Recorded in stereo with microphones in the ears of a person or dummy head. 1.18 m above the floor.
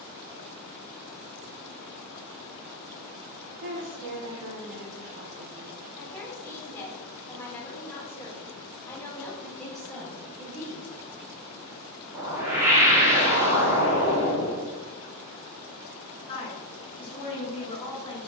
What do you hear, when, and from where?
3.6 s a woman speaking: 55° right (ahead or behind), 0.6 m
6.0 s a woman speaking: 10° left (ahead or behind), 0.9 m
9.4 s a woman speaking: centre (ahead or behind), 0.7 m
12.1 s a whoosh: 15° right (ahead or behind), 0.5 m
16.3 s a woman speaking: 30° left (ahead or behind), 1.2 m